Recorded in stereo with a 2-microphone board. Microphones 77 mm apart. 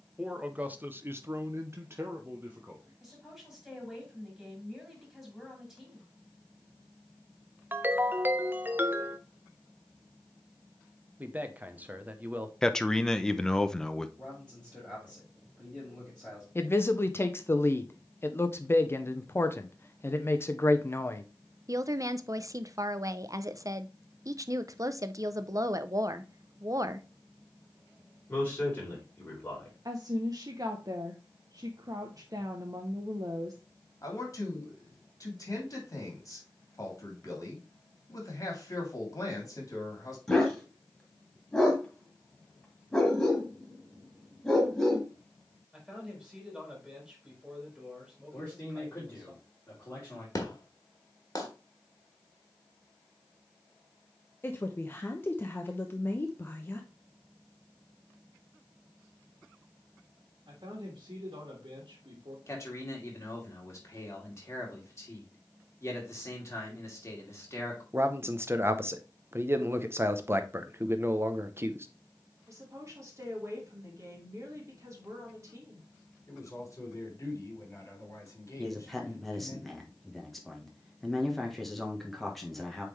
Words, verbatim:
or Augustus is thrown into terrible difficulty. I suppose she'll stay away from the game merely because we're on the team. We beg, kind sir, that you will... Katerina Ivanovna with... Robinson stood opposite, but he didn't look at Silas. It visibly takes the lead. It looks big and important, and it makes a great noise. The older man's voice seemed far away as it said, each new explosive deals a blow at war. War. Most certainly, he replied. As soon as she got there, she crouched down among the willows. I want to, to tend to things, faltered Billy, with a half-fearful glance into her husband. I found him seated on a bench before the door, smoking. Worst thing they could do, a collection like that. It would be handy to have a little maid by you. I found him seated on a bench before... Katerina Ivanovna was pale and terribly fatigued, yet at the same time in a state of hysterical... Robinson stood opposite, but he didn't look at Silas Blackburn, who was no longer accused. I suppose she'll stay away from the game merely because we're on the team. It was also their duty when not otherwise engaged. He is a patent medicine man, he then explained, and manufactures his own concoctions in a house.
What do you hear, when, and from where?
0.2 s a man speaking: 10° right (ahead or behind), 0.9 m; by 3.2 s 20° right (ahead or behind), 1.4 m
3.0 s a woman speaking: centre (ahead or behind), 5 m
7.7 s a ringtone: 25° right (ahead or behind), 0.5 m
11.2 s a man speaking: 20° right (ahead or behind), 0.8 m
12.6 s a man speaking: 10° left (ahead or behind), 0.6 m
14.2 s a man speaking: 10° left (ahead or behind), 4.5 m
16.6 s a man speaking: 30° left (ahead or behind), 0.7 m
21.7 s a woman speaking: 45° right (ahead or behind), 0.5 m
28.3 s a man speaking: 25° left (ahead or behind), 4 m
29.9 s a woman speaking: 50° right (ahead or behind), 0.8 m
34.0 s a man speaking: 45° left (ahead or behind), 3 m
40.3 s a dog barking: 5° left (ahead or behind), 2 m
45.7 s a man speaking: 5° right (ahead or behind), 4 m
48.3 s a man speaking: 25° left (ahead or behind), 3 m
50.4 s an explosion: 45° left (ahead or behind), 1.6 m
54.4 s a woman speaking: 30° left (ahead or behind), 0.9 m
60.5 s a man speaking: 90° right, 1.7 m
62.5 s a man speaking: 35° left (ahead or behind), 2.5 m
67.9 s a man speaking: 30° right (ahead or behind), 0.8 m
72.5 s a woman speaking: 40° right (ahead or behind), 2.5 m
76.3 s a man speaking: 40° left (ahead or behind), 3.5 m
78.6 s a man speaking: centre (ahead or behind), 1.3 m